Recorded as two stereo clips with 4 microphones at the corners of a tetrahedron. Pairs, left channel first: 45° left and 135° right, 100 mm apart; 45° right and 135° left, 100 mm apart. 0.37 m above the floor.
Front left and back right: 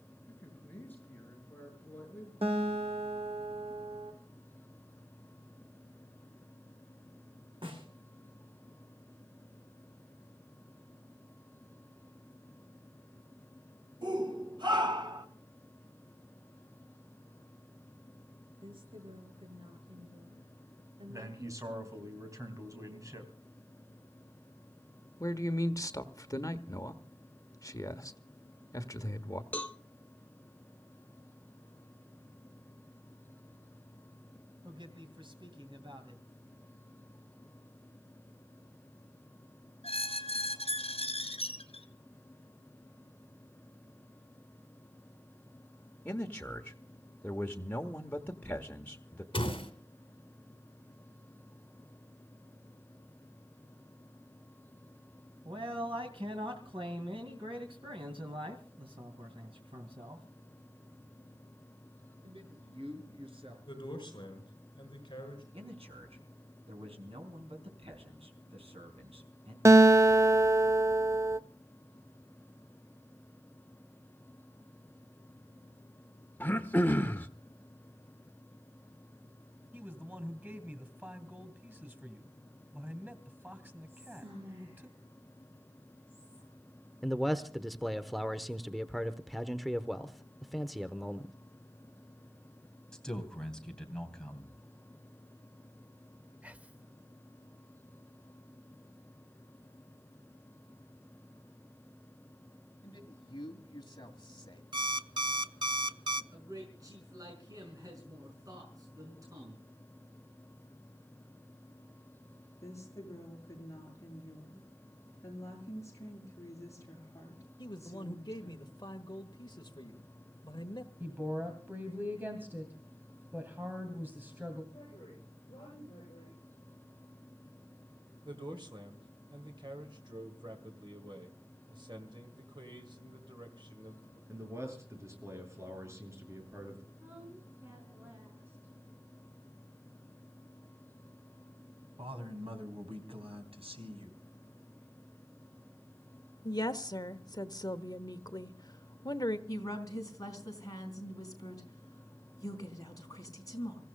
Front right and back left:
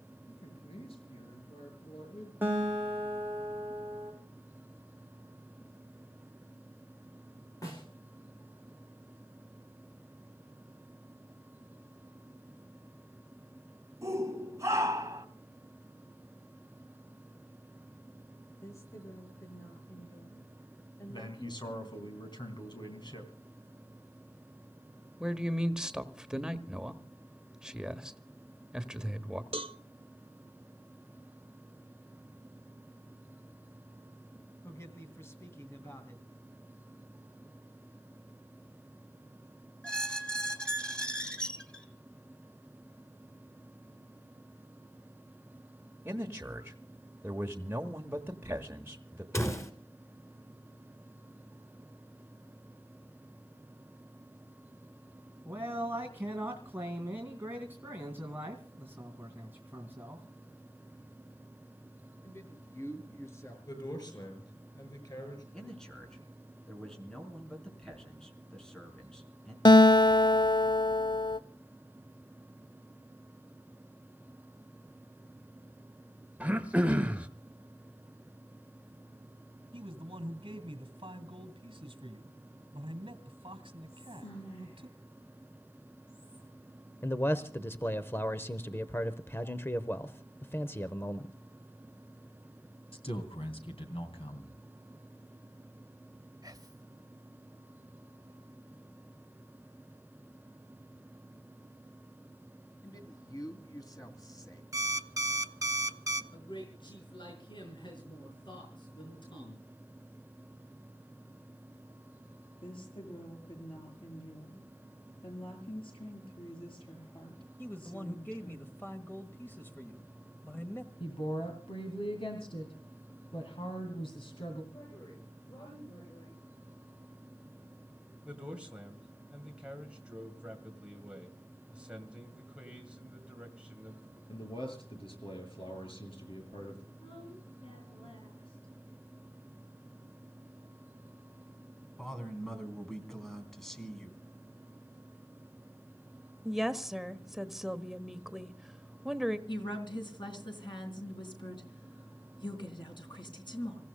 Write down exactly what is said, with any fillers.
Please, Peter inquired politely. This the girl could not endure. And then he sorrowfully returned to his waiting ship. Where do you mean to stop for the night, Noah? She asked, after they had walked. Forgive me for speaking about it. In the church, there was no one but the peasants, the Well, I cannot claim any great experience in life, the Sawhorse answered for himself. Did you yourself? The door slammed, and the carriage... In the church, there was no one but the peasants, the servants, and... He was the one who gave me the five gold pieces for you, but I met the fox and the cat who took... In the West, the display of flowers seems to be a part of the pageantry of wealth, the fancy of a moment. Still, Kerensky did not come. Didn't you yourself say? A great chief like him has more thoughts than tongue. This the girl could not endure, and lacking strength to resist her heart. He was the one who gave me the five gold pieces for you, but I met... He bore up bravely against it, but hard was the struggle. Gregory, run, Gregory. The door slammed, and the carriage drove rapidly away, ascending the quays in the direction of... In the West, the display of flowers seems to be a part of... Come at last. Father and mother will be glad to see you. Yes, sir, said Sylvia meekly, wondering... He rubbed his fleshless hands and whispered, "You'll get it out of Christie tomorrow."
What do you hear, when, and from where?
0.3 s a man speaking: 30° right, 6 m; by 2.3 s 25° right, 7 m
2.4 s a guitar: 155° right, 5.5 m
7.6 s a snare drum: 100° right, 6.5 m
14.0 s a shout: 170° right, 2.0 m
18.6 s a woman speaking: 105° right, 5 m
21.1 s a man speaking: 80° right, 3.5 m
25.2 s a man speaking: 60° left, 1.2 m
29.5 s a cowbell: 120° left, 0.7 m
34.6 s a man speaking: 105° right, 3.5 m
39.8 s a squeak: 35° left, 1.2 m
46.0 s a man speaking: 100° left, 1.2 m
49.3 s a door slam: 15° left, 2.5 m
55.5 s a man speaking: 155° right, 2.5 m
62.2 s a man speaking: 105° right, 6 m
63.7 s a man speaking: straight ahead, 5.5 m
65.5 s a man speaking: 130° right, 5 m
69.7 s a guitar: 80° right, 0.5 m
76.4 s throat clearing: 85° left, 1.0 m
79.7 s a man speaking: 155° left, 2.5 m
83.9 s whispering: 70° right, 7 m
87.0 s a man speaking: 45° right, 0.9 m
92.9 s a man speaking: 40° right, 3 m
96.4 s whispering: 155° left, 1.1 m
102.8 s a man speaking: 5° left, 2.5 m
104.7 s an alarm clock: 170° right, 0.7 m
106.3 s a man speaking: 85° right, 5 m
112.6 s a woman speaking: 15° right, 7 m
117.6 s a man speaking: 15° left, 1.3 m
121.0 s a woman speaking: 65° right, 2.5 m
124.7 s a woman speaking: 5° right, 9.5 m
128.2 s a man speaking: 150° right, 2 m
134.3 s a man speaking: 75° right, 6.5 m
137.0 s a woman speaking: 70° right, 5 m
142.0 s a man speaking: 130° right, 3.5 m
146.4 s a woman speaking: 50° left, 1.1 m
149.5 s a woman speaking: 10° right, 3.5 m